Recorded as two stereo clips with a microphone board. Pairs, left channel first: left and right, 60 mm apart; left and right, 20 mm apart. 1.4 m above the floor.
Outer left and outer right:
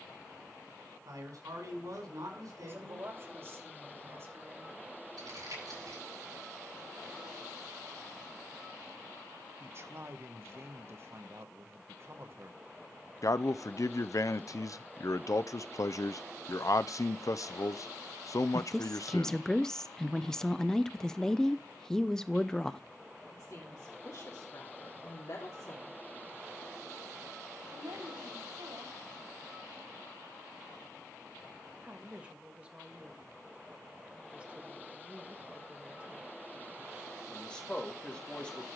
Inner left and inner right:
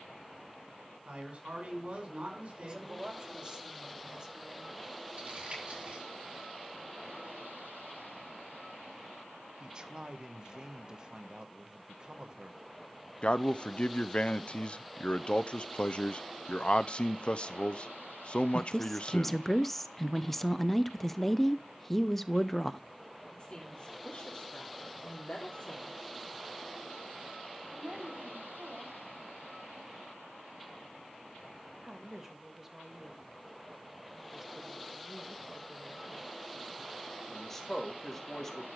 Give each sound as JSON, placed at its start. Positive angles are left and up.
{"t": 1.1, "sound": "a man speaking", "side_deg": -85, "distance_m": 5.5}
{"t": 2.6, "sound": "a man speaking", "side_deg": -45, "distance_m": 3.0}
{"t": 5.2, "sound": "crumpling", "side_deg": -85, "distance_m": 7.5}
{"t": 9.6, "sound": "a man speaking", "side_deg": -45, "distance_m": 1.0}
{"t": 13.2, "sound": "a man speaking", "side_deg": 65, "distance_m": 0.5}
{"t": 18.5, "sound": "a woman speaking", "side_deg": 5, "distance_m": 0.6}
{"t": 23.3, "sound": "a woman speaking", "side_deg": 65, "distance_m": 3.0}
{"t": 27.7, "sound": "a woman speaking", "side_deg": -75, "distance_m": 7.0}
{"t": 31.8, "sound": "a woman speaking", "side_deg": -20, "distance_m": 1.6}
{"t": 37.3, "sound": "a man speaking", "side_deg": 15, "distance_m": 2.5}